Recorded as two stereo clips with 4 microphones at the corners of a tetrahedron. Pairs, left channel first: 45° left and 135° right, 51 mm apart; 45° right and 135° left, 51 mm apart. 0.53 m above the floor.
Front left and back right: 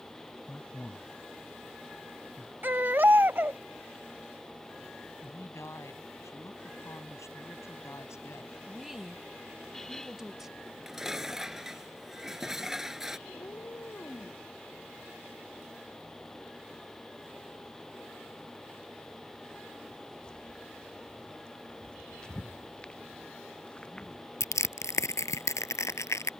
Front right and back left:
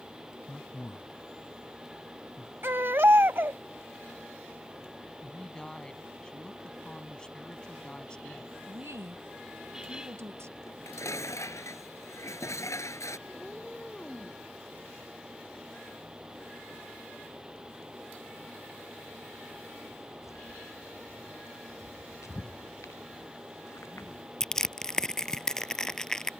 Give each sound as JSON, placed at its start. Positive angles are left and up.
{"t": 0.5, "sound": "a man speaking", "azimuth_deg": -15}
{"t": 2.6, "sound": "a baby crying", "azimuth_deg": 180}
{"t": 5.2, "sound": "a woman speaking", "azimuth_deg": 30}
{"t": 8.7, "sound": "a woman speaking", "azimuth_deg": 145}
{"t": 10.7, "sound": "dishes clattering", "azimuth_deg": -55}
{"t": 13.3, "sound": "a cat meowing", "azimuth_deg": 25}
{"t": 19.9, "sound": "footsteps", "azimuth_deg": -30}
{"t": 24.4, "sound": "crushing", "azimuth_deg": 35}